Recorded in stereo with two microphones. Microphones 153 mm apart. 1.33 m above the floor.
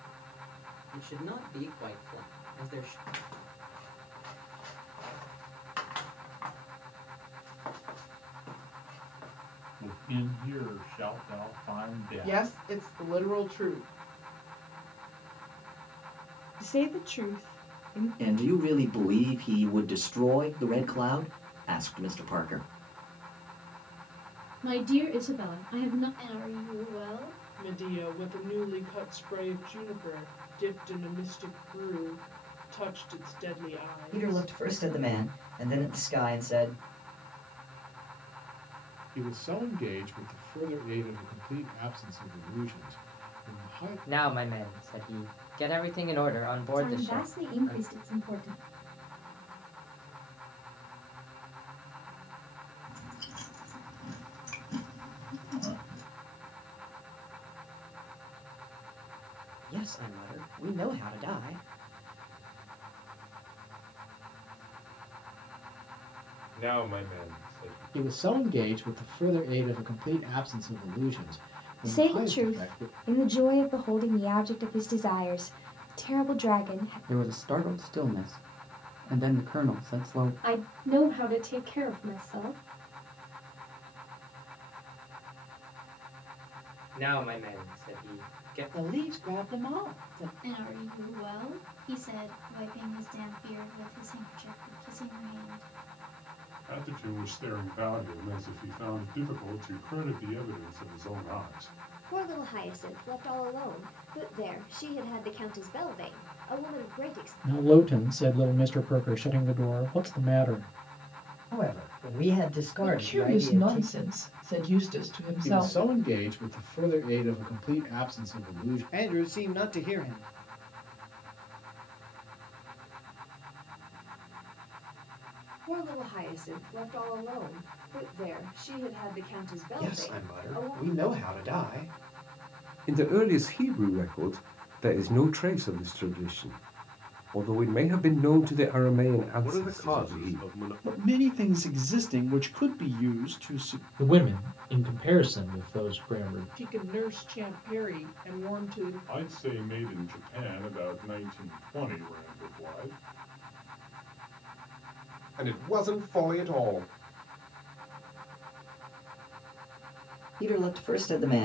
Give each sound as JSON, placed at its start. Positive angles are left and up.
{"t": 0.9, "sound": "a man speaking", "side_deg": -75, "distance_m": 1.3}
{"t": 3.1, "sound": "scissors", "side_deg": -10, "distance_m": 1.1}
{"t": 9.8, "sound": "a man speaking", "side_deg": -85, "distance_m": 1.3}
{"t": 12.2, "sound": "a woman speaking", "side_deg": -35, "distance_m": 1.4}
{"t": 16.6, "sound": "a woman speaking", "side_deg": 45, "distance_m": 0.5}
{"t": 18.2, "sound": "a man speaking", "side_deg": -60, "distance_m": 1.1}
{"t": 24.6, "sound": "a woman speaking", "side_deg": -60, "distance_m": 1.0}
{"t": 26.2, "sound": "a woman speaking", "side_deg": 0, "distance_m": 1.2}
{"t": 27.6, "sound": "a woman speaking", "side_deg": 50, "distance_m": 0.8}
{"t": 34.1, "sound": "a man speaking", "side_deg": -70, "distance_m": 1.6}
{"t": 39.1, "sound": "a man speaking", "side_deg": -65, "distance_m": 0.7}
{"t": 44.1, "sound": "a man speaking", "side_deg": 25, "distance_m": 0.7}
{"t": 46.8, "sound": "a woman speaking", "side_deg": -80, "distance_m": 1.0}
{"t": 52.9, "sound": "chewing", "side_deg": 20, "distance_m": 1.3}
{"t": 59.7, "sound": "a man speaking", "side_deg": -30, "distance_m": 0.6}
{"t": 66.5, "sound": "a man speaking", "side_deg": -45, "distance_m": 1.4}
{"t": 67.9, "sound": "a man speaking", "side_deg": -30, "distance_m": 0.6}
{"t": 71.8, "sound": "a woman speaking", "side_deg": 25, "distance_m": 0.6}
{"t": 77.1, "sound": "a man speaking", "side_deg": -30, "distance_m": 0.6}
{"t": 80.4, "sound": "a woman speaking", "side_deg": -80, "distance_m": 0.9}
{"t": 87.0, "sound": "a man speaking", "side_deg": -70, "distance_m": 1.3}
{"t": 88.7, "sound": "a woman speaking", "side_deg": -60, "distance_m": 1.2}
{"t": 90.4, "sound": "a woman speaking", "side_deg": -65, "distance_m": 1.3}
{"t": 96.7, "sound": "a man speaking", "side_deg": -20, "distance_m": 1.3}
{"t": 102.1, "sound": "a woman speaking", "side_deg": 60, "distance_m": 0.6}
{"t": 107.4, "sound": "a man speaking", "side_deg": 5, "distance_m": 0.8}
{"t": 111.5, "sound": "a man speaking", "side_deg": 10, "distance_m": 1.2}
{"t": 112.8, "sound": "a woman speaking", "side_deg": -50, "distance_m": 1.0}
{"t": 115.4, "sound": "a man speaking", "side_deg": 25, "distance_m": 0.9}
{"t": 118.9, "sound": "a man speaking", "side_deg": 65, "distance_m": 0.5}
{"t": 125.7, "sound": "a woman speaking", "side_deg": -80, "distance_m": 1.4}
{"t": 129.8, "sound": "a man speaking", "side_deg": -30, "distance_m": 1.2}
{"t": 132.9, "sound": "a man speaking", "side_deg": -15, "distance_m": 0.5}
{"t": 139.4, "sound": "a man speaking", "side_deg": 15, "distance_m": 0.5}
{"t": 140.8, "sound": "a man speaking", "side_deg": -50, "distance_m": 0.7}
{"t": 144.0, "sound": "a man speaking", "side_deg": -35, "distance_m": 0.8}
{"t": 146.6, "sound": "a woman speaking", "side_deg": -70, "distance_m": 0.7}
{"t": 149.1, "sound": "a man speaking", "side_deg": -30, "distance_m": 1.2}
{"t": 155.4, "sound": "a man speaking", "side_deg": -25, "distance_m": 1.2}
{"t": 160.4, "sound": "a man speaking", "side_deg": 30, "distance_m": 1.0}